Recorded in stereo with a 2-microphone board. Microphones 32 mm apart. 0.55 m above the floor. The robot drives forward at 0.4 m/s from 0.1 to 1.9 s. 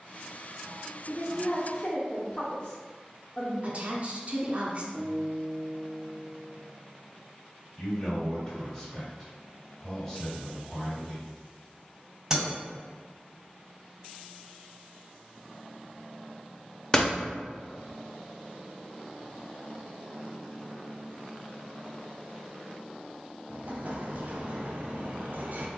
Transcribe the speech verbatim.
Yes, telephone topics. Um, attached to the aux. You know what to expect, Paul said a little quietly.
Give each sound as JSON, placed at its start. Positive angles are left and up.
{"t": 1.1, "sound": "a woman speaking", "side_deg": 45, "distance_m": 1.2}
{"t": 3.6, "sound": "a woman speaking", "side_deg": -45, "distance_m": 0.9}
{"t": 4.9, "sound": "a guitar", "side_deg": 40, "distance_m": 1.3}
{"t": 7.8, "sound": "a man speaking", "side_deg": 10, "distance_m": 2.0}
{"t": 12.3, "sound": "breaking glass", "side_deg": -20, "distance_m": 2.0}
{"t": 16.9, "sound": "a door slam", "side_deg": 15, "distance_m": 0.9}
{"t": 23.5, "sound": "an explosion", "side_deg": -65, "distance_m": 0.7}